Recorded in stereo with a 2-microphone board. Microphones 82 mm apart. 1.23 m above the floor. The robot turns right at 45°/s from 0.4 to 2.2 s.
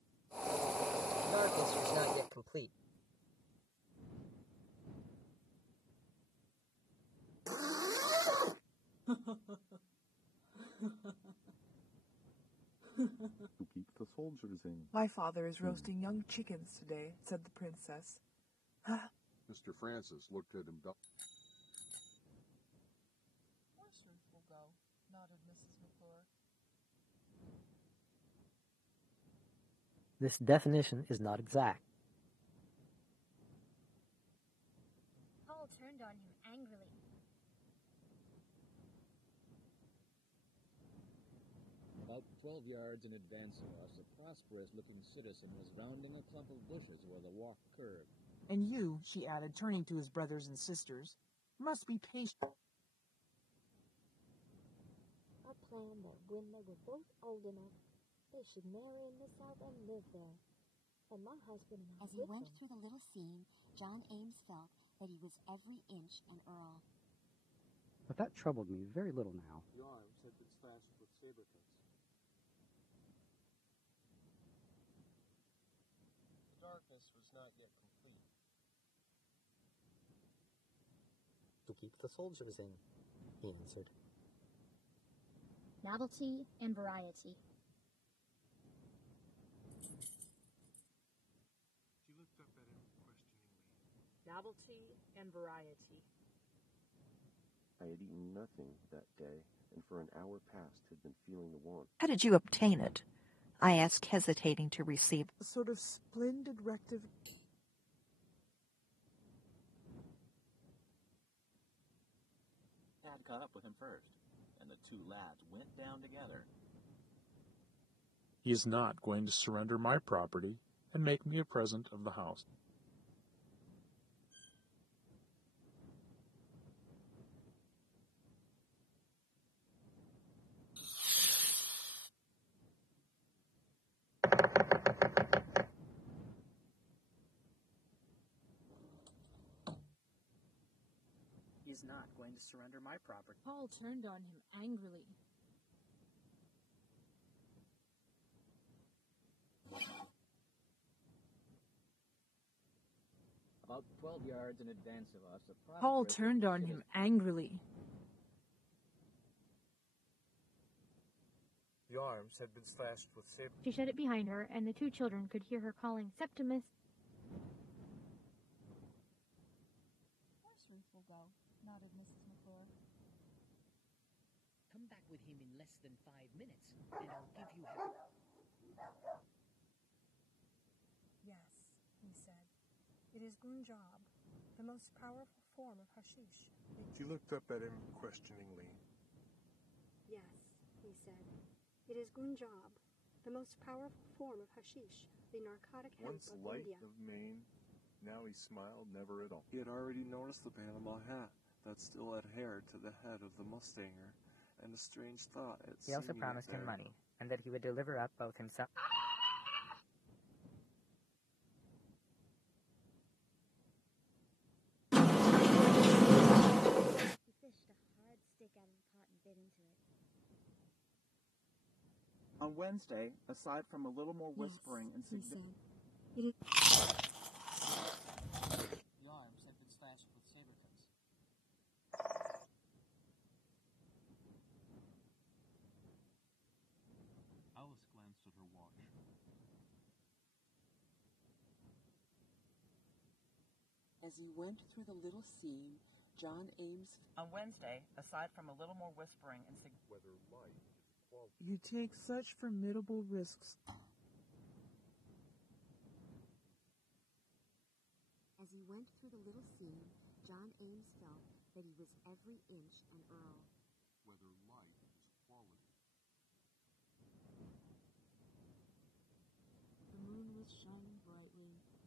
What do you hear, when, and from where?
1.2 s a man speaking: 100° right; by 2.8 s 55° right
7.5 s a zipper: 45° right (ahead or behind)
9.1 s laughter: 75° right (ahead or behind)
13.6 s a man speaking: 35° left (ahead or behind)
14.9 s a woman speaking: 35° left (ahead or behind)
19.5 s a man speaking: 50° left (ahead or behind)
21.0 s a bicycle bell: 80° left
23.8 s a woman speaking: 80° right
30.2 s a man speaking: 20° right (ahead or behind)
35.5 s a woman speaking: 20° left (ahead or behind)
42.0 s a man speaking: 80° right
48.5 s a woman speaking: 55° left (ahead or behind)
52.4 s a thud: 60° right (ahead or behind)
55.4 s a woman speaking: 75° right (ahead or behind)
62.0 s a woman speaking: 70° right (ahead or behind)
68.1 s a man speaking: 5° right (ahead or behind)
69.7 s a man speaking: 70° left (ahead or behind)
76.5 s a man speaking: 80° left
81.7 s a man speaking: 85° left
85.8 s a woman speaking: 60° right (ahead or behind)
89.7 s keys jangling: 85° right
92.0 s a man speaking: 10° left (ahead or behind)
94.2 s a woman speaking: 25° right (ahead or behind)
97.8 s a man speaking: 45° right (ahead or behind)
102.0 s a woman speaking: 20° left (ahead or behind)
105.4 s a woman speaking: 45° left (ahead or behind)
107.2 s cutlery clinking: 75° left (ahead or behind)
113.0 s a man speaking: 65° right (ahead or behind)
118.5 s a man speaking: 65° right (ahead or behind)
124.3 s a squeak: 25° left (ahead or behind)
130.8 s laughter: 20° right (ahead or behind)
134.2 s a bird: 40° right (ahead or behind)
138.7 s a sliding door: 60° right (ahead or behind)
141.7 s a man speaking: 40° left (ahead or behind)
143.4 s a woman speaking: 65° right (ahead or behind)
149.7 s a guitar: 75° left (ahead or behind)
153.6 s a man speaking: 55° left (ahead or behind)
155.8 s a woman speaking: 25° left (ahead or behind)
161.9 s a man speaking: 35° left (ahead or behind)
163.6 s a woman speaking: 10° right (ahead or behind)
170.4 s a woman speaking: 85° left
174.7 s a man speaking: 5° left (ahead or behind)
176.9 s a dog barking: centre (ahead or behind)
181.2 s a woman speaking: 30° left (ahead or behind)
186.9 s a man speaking: 35° right (ahead or behind)
190.1 s a woman speaking: 10° left (ahead or behind)
196.0 s a man speaking: 45° left (ahead or behind)
199.5 s a man speaking: 35° left (ahead or behind)
205.9 s a man speaking: 35° left (ahead or behind)
208.8 s a scream: 20° left (ahead or behind)
214.9 s a sliding door: centre (ahead or behind)
217.3 s a woman speaking: 5° right (ahead or behind)
222.4 s a woman speaking: 50° right (ahead or behind)
224.4 s a woman speaking: 90° right
226.4 s chewing: 10° right (ahead or behind)
229.0 s a man speaking: 75° left (ahead or behind)
231.9 s a bird: 15° left (ahead or behind)
237.6 s a man speaking: centre (ahead or behind)
244.0 s a woman speaking: 65° left (ahead or behind)
247.2 s a woman speaking: 20° right (ahead or behind)
249.9 s a man speaking: 35° left (ahead or behind)
251.4 s a woman speaking: 35° left (ahead or behind)
253.7 s a door slam: 55° right (ahead or behind)
258.4 s a woman speaking: 40° right (ahead or behind)
264.0 s a man speaking: 55° right (ahead or behind)
269.9 s a woman speaking: 80° left